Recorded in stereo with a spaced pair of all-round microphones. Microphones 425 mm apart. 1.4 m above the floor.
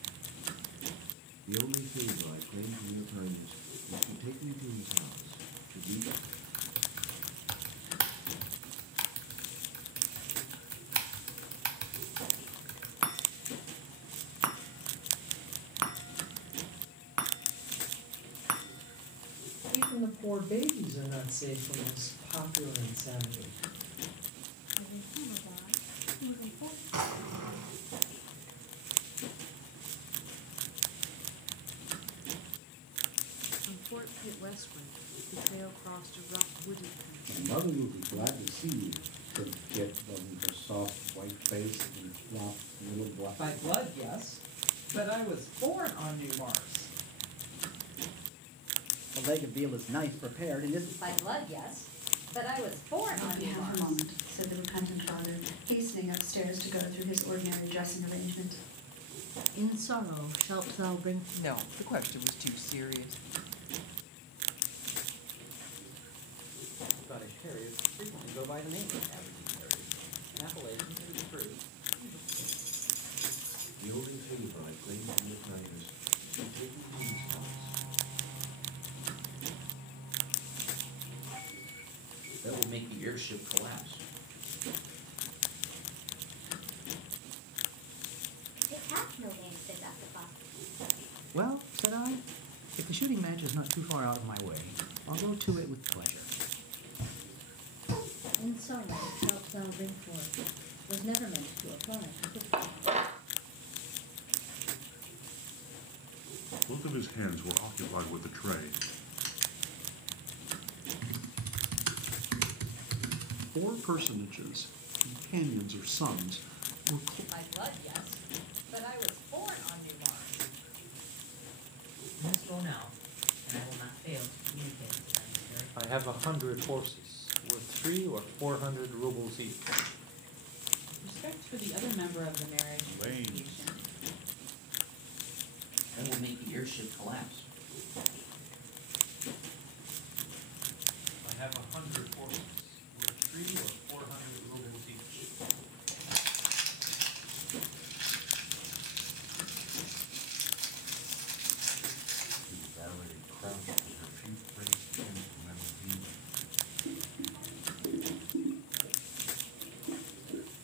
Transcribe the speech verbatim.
The only favor I claim from your kindness is to take me to his house, to be Even the poor babies are not safe from this popular insanity. From Fort Pitt westward, the trail crossed a rough wooded country. My mother will be glad to see you, said Jet, with her soft white face and plump little black. By blood, yes, but I was born on New Mars. The leg of veal is nice prepared, and this is by blood, yes, but I was born on New Mars. A moment, said the repentant father, hastening upstairs to go through his ordinary dressing arrangement. In sorrow shalt thou bring... No, the question was too serious. Scottish Terriers frequently go by the name of Aberdeen Terriers, an appellation to the true. The only favor I claim from the Tigers is to take me to his house. That will make the airship collapse. It has no name, said Doctor Foster. Well, said I, if the shooting match is not too far out of my way, I'll go to it with pleasure. In sorrow shalt thou bring forth was never meant to apply to Both of his hands were occupied with the tray. Four personages, companions or sons, were cl- by blood, yes, but I was born on New Mars. I must go now, and I will not fail to communicate with them. I have a hundred horses, worth three or four hundred rubles each. Respect for the other member of the marriage association. That will make the airship collapse. I have a hundred horses. Three or four hundred rubles each. The valet crouched with her feet raised against the metal beam.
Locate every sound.
1.5 s a man speaking: 45° right (ahead or behind), 0.6 m
6.1 s typing on a keyboard: 70° right (ahead or behind), 0.7 m
13.0 s a chime: 40° right (ahead or behind), 0.9 m
19.7 s a woman speaking: 10° left (ahead or behind), 2.5 m
24.8 s a woman speaking: 45° left (ahead or behind), 0.7 m
26.9 s a drawer: 45° right (ahead or behind), 0.8 m
33.7 s a woman speaking: 30° left (ahead or behind), 0.8 m
37.3 s a man speaking: 40° right (ahead or behind), 2.5 m
43.4 s a woman speaking: 25° left (ahead or behind), 1.6 m
49.2 s a man speaking: 5° right (ahead or behind), 1.1 m
51.0 s a woman speaking: 5° left (ahead or behind), 2.5 m
53.1 s a woman speaking: 50° left (ahead or behind), 2.5 m
59.6 s a woman speaking: 35° right (ahead or behind), 0.9 m
61.3 s a woman speaking: 90° left, 0.6 m
67.1 s a man speaking: 5° left (ahead or behind), 1.4 m
72.3 s a dropped coin: 30° right (ahead or behind), 1.2 m
73.8 s a man speaking: 75° right (ahead or behind), 2 m
76.8 s a microwave: 30° right (ahead or behind), 2.5 m
82.4 s a man speaking: 25° right (ahead or behind), 1.8 m
88.7 s a woman speaking: 20° right (ahead or behind), 2.0 m
91.3 s a man speaking: 40° right (ahead or behind), 0.6 m
95.5 s a pop: 15° left (ahead or behind), 2.5 m
98.4 s a woman speaking: 20° left (ahead or behind), 1.8 m
102.5 s dishes clattering: 15° right (ahead or behind), 0.7 m
106.7 s a man speaking: 35° left (ahead or behind), 0.8 m
108.8 s crushing: 50° left (ahead or behind), 1.8 m
111.0 s typing on a keyboard: 50° right (ahead or behind), 0.6 m
113.5 s a man speaking: 40° right (ahead or behind), 0.7 m
117.3 s a woman speaking: 85° right, 1.8 m
122.2 s a man speaking: 60° right (ahead or behind), 3.5 m
125.8 s a man speaking: 10° right (ahead or behind), 0.9 m
129.6 s a crack: 40° right (ahead or behind), 1.7 m
131.0 s a woman speaking: 15° left (ahead or behind), 1.7 m
132.8 s a man speaking: 75° right (ahead or behind), 0.5 m
135.9 s a man speaking: 60° right (ahead or behind), 3.5 m
141.2 s a man speaking: 55° right (ahead or behind), 2.5 m
145.9 s crumpling: 65° right (ahead or behind), 1.0 m
152.5 s a man speaking: 20° right (ahead or behind), 3 m
156.8 s boiling: 45° right (ahead or behind), 1.2 m